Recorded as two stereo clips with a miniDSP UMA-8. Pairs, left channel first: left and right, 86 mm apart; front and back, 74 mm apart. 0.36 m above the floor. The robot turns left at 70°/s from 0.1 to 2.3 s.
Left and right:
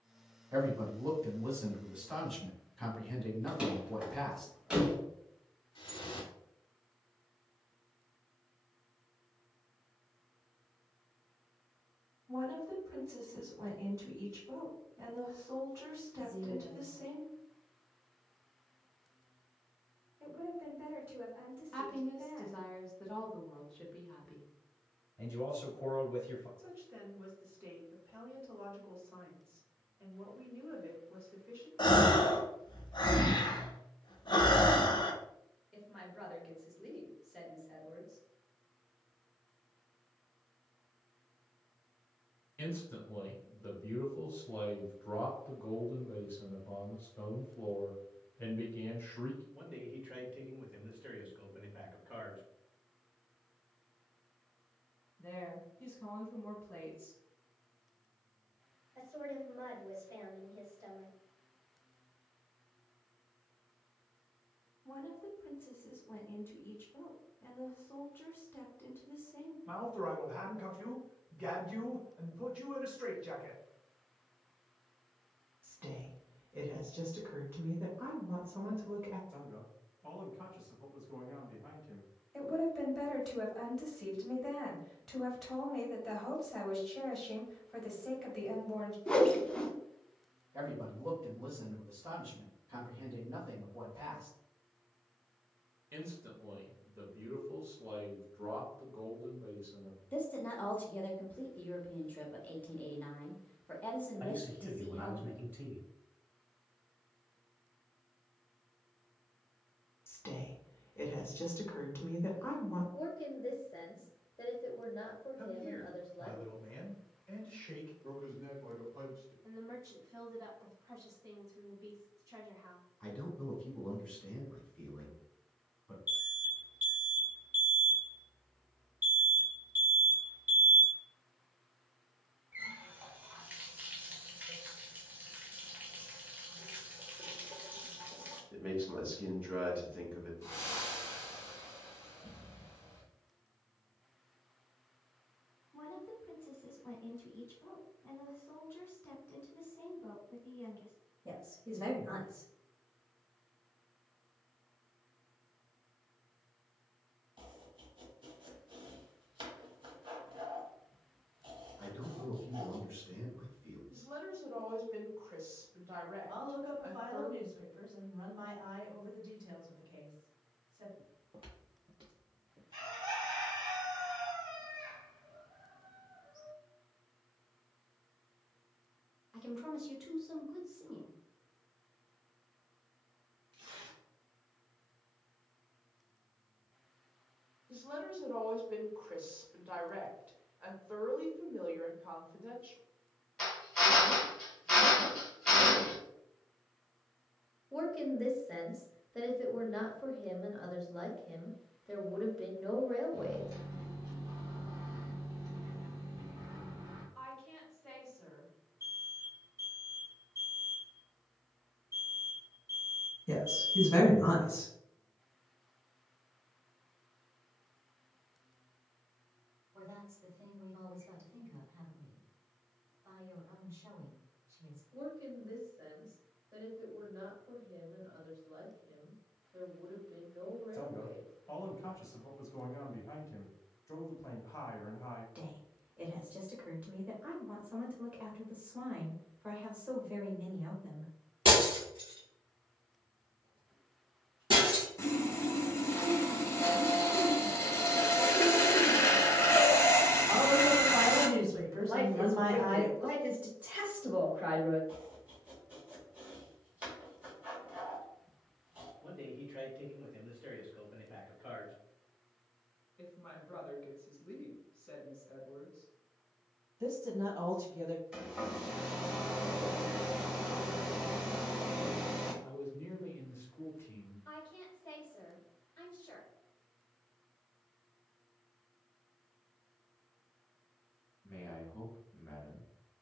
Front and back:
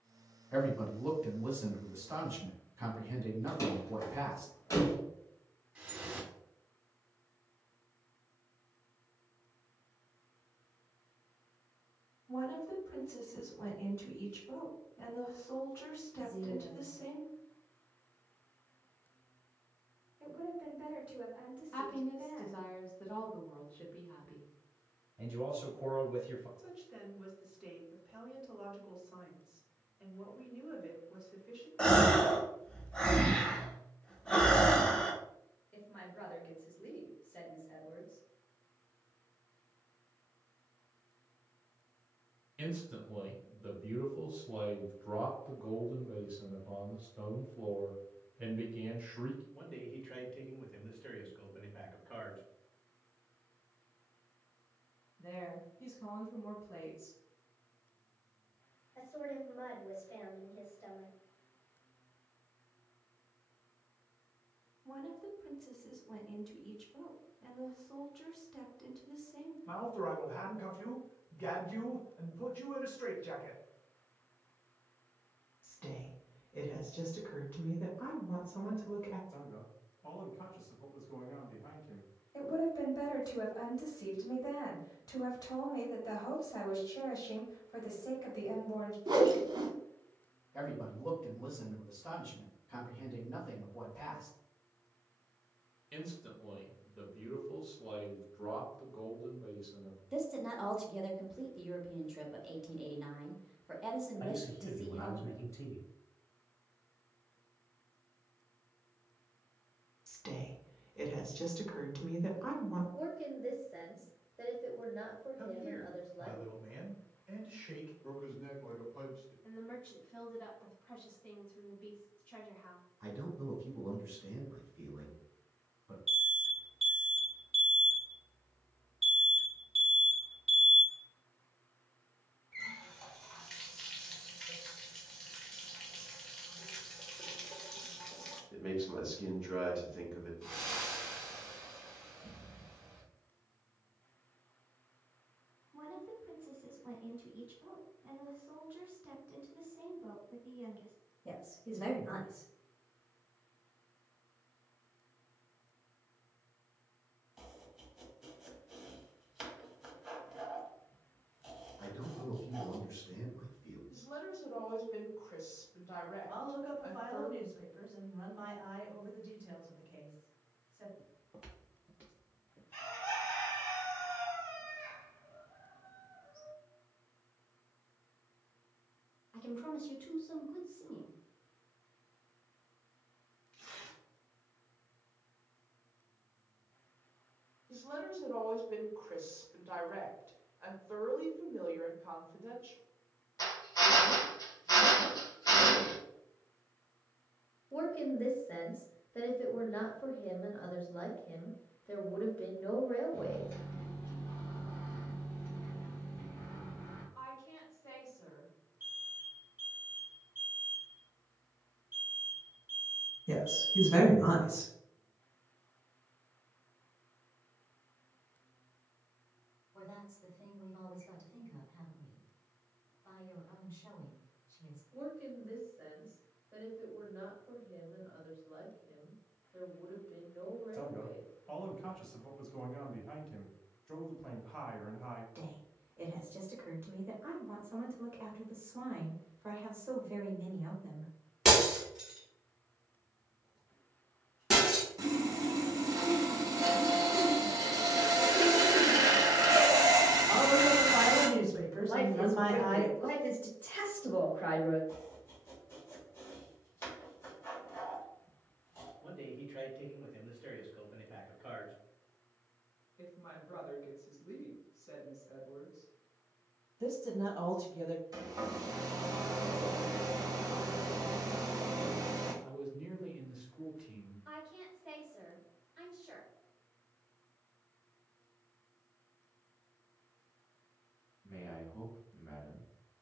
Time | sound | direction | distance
0.5 | a man speaking | 60° right | 1.1 m
3.5 | a door slam | 15° right | 1.2 m
5.8 | dripping | 110° left | 0.7 m
12.3 | a woman speaking | 55° right | 1.9 m
16.2 | a woman speaking | 50° right | 1.2 m
20.2 | a woman speaking | 130° right | 1.5 m
21.7 | a woman speaking | 25° left | 0.8 m
25.2 | a man speaking | 125° left | 1.3 m
26.6 | a woman speaking | 110° right | 1.3 m
31.8 | a gasp | 75° left | 0.6 m
35.7 | a woman speaking | 5° right | 1.2 m
42.6 | a man speaking | 130° left | 1.3 m
49.5 | a man speaking | 55° right | 1.0 m
55.2 | a woman speaking | 25° left | 1.5 m
59.0 | a woman speaking | 45° right | 1.9 m
64.8 | a woman speaking | 80° left | 1.0 m
69.7 | a woman speaking | 25° right | 1.1 m
75.6 | a woman speaking | 45° right | 1.0 m
79.3 | a man speaking | 15° right | 1.3 m
82.3 | a woman speaking | 5° left | 1.5 m
89.1 | a whoosh | 170° left | 0.5 m
90.5 | a man speaking | 65° right | 1.8 m
95.9 | a man speaking | 80° right | 1.1 m
100.1 | a woman speaking | 110° left | 0.8 m
104.2 | a man speaking | 25° right | 1.9 m
110.1 | a woman speaking | 75° left | 0.9 m
112.9 | a woman speaking | 105° left | 1.1 m
115.4 | a man speaking | 145° left | 1.3 m
118.0 | a man speaking | 90° right | 1.8 m
119.4 | a woman speaking | 65° right | 1.6 m
123.0 | a man speaking | 165° left | 1.5 m
126.1 | an alarm | 95° right | 1.0 m
132.5 | a running tap | 70° right | 0.6 m
138.5 | a man speaking | 120° right | 0.9 m
140.4 | breathing | 70° left | 1.5 m
145.7 | a woman speaking | 135° left | 1.3 m
151.2 | a woman speaking | 65° right | 1.8 m
157.4 | chopping | 95° right | 0.8 m
161.8 | a man speaking | 40° right | 1.5 m
163.9 | a woman speaking | 35° right | 1.4 m
166.3 | a woman speaking | 115° right | 1.8 m
171.0 | footsteps | 90° right | 1.1 m
172.7 | a bird | 60° right | 1.4 m
179.3 | a woman speaking | 10° right | 0.9 m
183.5 | tearing paper | 75° right | 1.3 m
187.7 | a woman speaking | 150° right | 1.1 m
193.4 | a drill | 10° left | 1.1 m
197.7 | a woman speaking | 10° right | 0.9 m
203.1 | a microwave | 55° right | 1.7 m
207.2 | a woman speaking | straight ahead | 1.9 m
208.8 | an alarm | 120° right | 1.8 m
213.3 | a woman speaking | 40° left | 1.3 m
219.7 | a woman speaking | 45° right | 1.9 m
224.9 | a woman speaking | 120° right | 1.8 m
230.7 | a man speaking | 75° left | 1.1 m
235.3 | a woman speaking | 150° right | 1.1 m
241.4 | breaking glass | 95° right | 1.9 m
245.0 | sawing | 150° left | 0.7 m
250.3 | a woman speaking | 130° right | 2.0 m
251.9 | a woman speaking | 40° right | 1.3 m
254.9 | chopping | 30° right | 1.3 m
259.0 | a man speaking | 135° right | 1.4 m
263.0 | a woman speaking | 15° left | 1.6 m
266.8 | a woman speaking | 135° right | 1.6 m
268.1 | a hair dryer | 165° right | 0.9 m
272.4 | a man speaking | 110° left | 0.9 m
274.2 | a woman speaking | 120° left | 1.5 m
281.2 | a man speaking | 20° left | 1.5 m